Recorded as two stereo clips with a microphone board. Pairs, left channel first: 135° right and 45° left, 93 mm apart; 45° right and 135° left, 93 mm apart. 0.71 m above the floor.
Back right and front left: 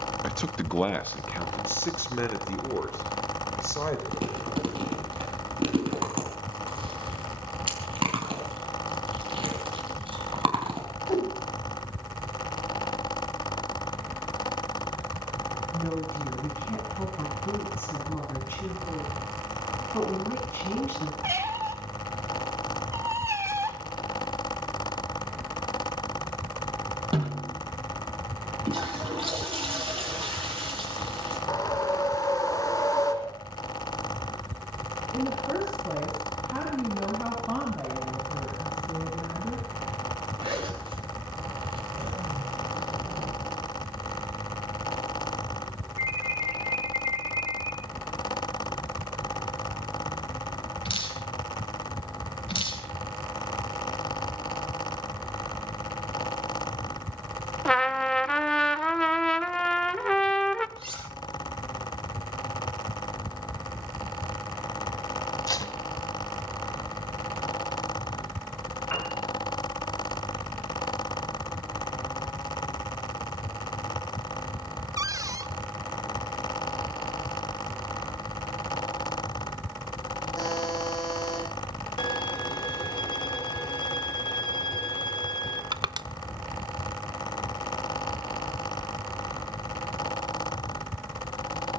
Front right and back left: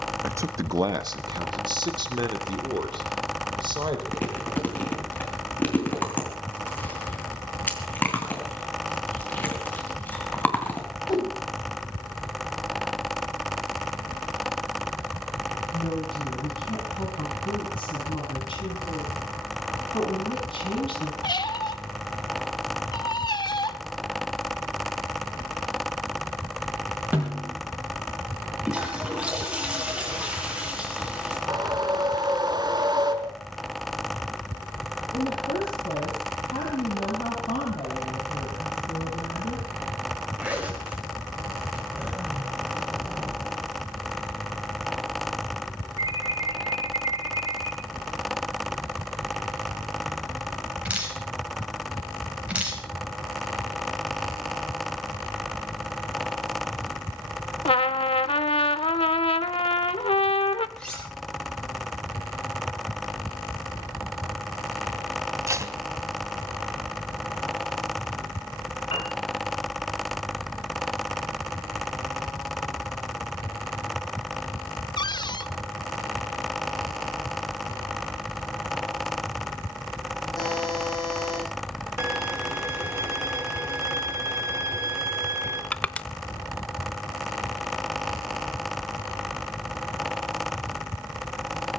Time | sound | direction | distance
0.2 | a man speaking | 140° left | 1.0 m
4.1 | chewing | 25° left | 3.5 m
11.1 | a whoosh | 85° right | 2.5 m
15.7 | a woman speaking | 70° right | 6 m
21.2 | a squeak | 10° right | 0.9 m
27.1 | a snare drum | 65° left | 7 m
28.7 | a toilet flushing | 55° left | 7 m
31.5 | a whoosh | 175° left | 1.9 m
35.1 | a woman speaking | 40° right | 5 m
40.4 | a zipper | 60° left | 5 m
46.0 | an alarm | 95° left | 6.5 m
50.9 | dripping | 150° right | 4 m
57.6 | a trumpet | 50° right | 0.8 m
60.8 | cutlery clinking | 35° left | 9.5 m
65.5 | tape being pulled | 175° right | 0.9 m
68.9 | a piano | 65° right | 7 m
75.0 | a cupboard door | 5° right | 0.7 m
80.4 | a buzzer | 85° right | 8.5 m
82.0 | a violin | 160° right | 4 m
85.7 | crushing | 30° left | 0.5 m